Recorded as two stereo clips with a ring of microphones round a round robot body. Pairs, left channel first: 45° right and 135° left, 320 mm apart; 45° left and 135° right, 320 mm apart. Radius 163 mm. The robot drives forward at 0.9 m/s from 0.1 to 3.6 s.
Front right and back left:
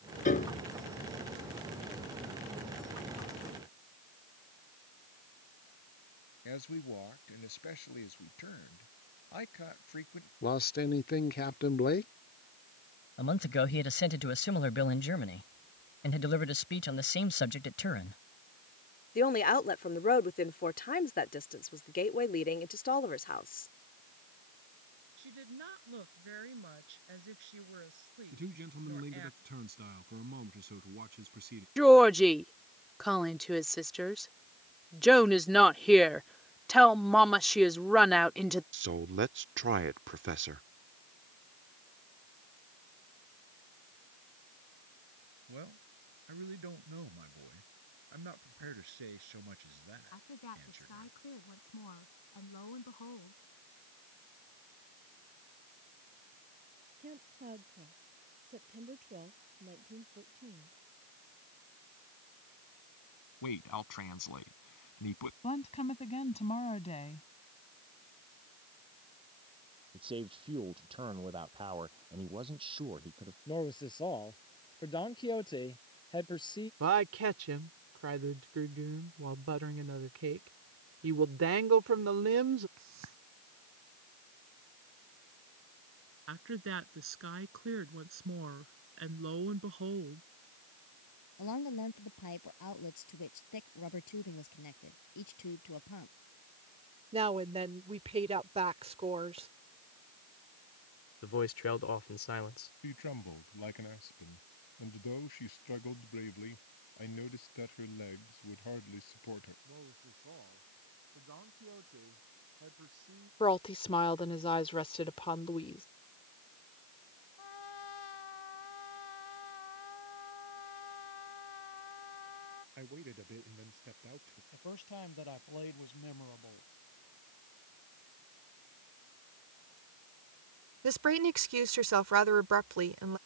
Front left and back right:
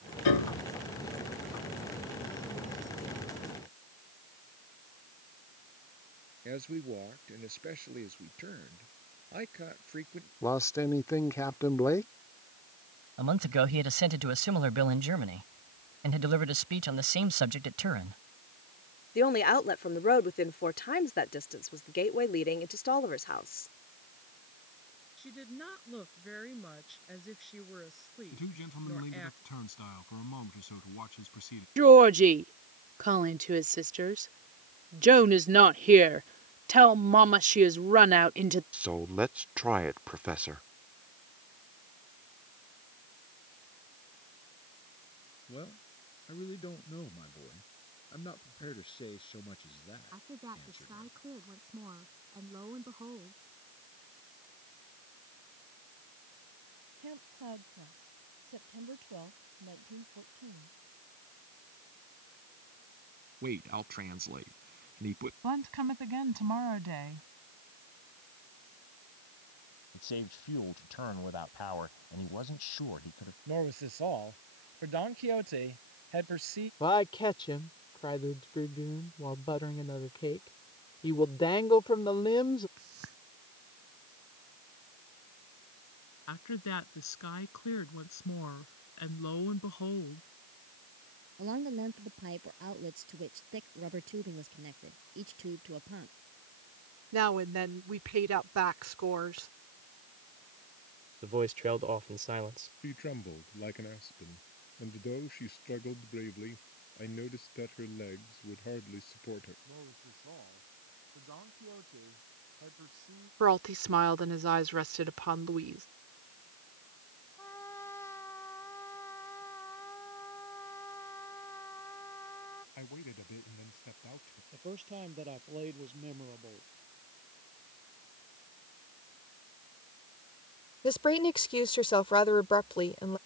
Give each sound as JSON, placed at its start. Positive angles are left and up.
{"t": 0.2, "sound": "a piano", "azimuth_deg": 20}
{"t": 6.5, "sound": "a man speaking", "azimuth_deg": -70}
{"t": 10.4, "sound": "a man speaking", "azimuth_deg": -25}
{"t": 13.2, "sound": "a man speaking", "azimuth_deg": -100}
{"t": 19.1, "sound": "a woman speaking", "azimuth_deg": 0}
{"t": 25.2, "sound": "a woman speaking", "azimuth_deg": 135}
{"t": 28.3, "sound": "a man speaking", "azimuth_deg": 75}
{"t": 31.8, "sound": "a woman speaking", "azimuth_deg": -135}
{"t": 38.7, "sound": "a man speaking", "azimuth_deg": 140}
{"t": 45.5, "sound": "a man speaking", "azimuth_deg": 120}
{"t": 50.1, "sound": "a woman speaking", "azimuth_deg": -55}
{"t": 57.0, "sound": "a woman speaking", "azimuth_deg": -160}
{"t": 63.4, "sound": "a man speaking", "azimuth_deg": -75}
{"t": 65.4, "sound": "a woman speaking", "azimuth_deg": -115}
{"t": 69.9, "sound": "a man speaking", "azimuth_deg": 60}
{"t": 73.5, "sound": "a man speaking", "azimuth_deg": -120}
{"t": 76.8, "sound": "a woman speaking", "azimuth_deg": 115}
{"t": 82.8, "sound": "a whoosh", "azimuth_deg": 175}
{"t": 86.3, "sound": "a woman speaking", "azimuth_deg": 85}
{"t": 91.4, "sound": "a woman speaking", "azimuth_deg": -80}
{"t": 97.1, "sound": "a woman speaking", "azimuth_deg": -155}
{"t": 101.2, "sound": "a man speaking", "azimuth_deg": -75}
{"t": 102.8, "sound": "a man speaking", "azimuth_deg": -15}
{"t": 109.7, "sound": "a man speaking", "azimuth_deg": 180}
{"t": 113.4, "sound": "a woman speaking", "azimuth_deg": -115}
{"t": 117.4, "sound": "a trumpet", "azimuth_deg": -35}
{"t": 122.8, "sound": "a man speaking", "azimuth_deg": 80}
{"t": 124.5, "sound": "a man speaking", "azimuth_deg": -65}
{"t": 130.8, "sound": "a woman speaking", "azimuth_deg": 115}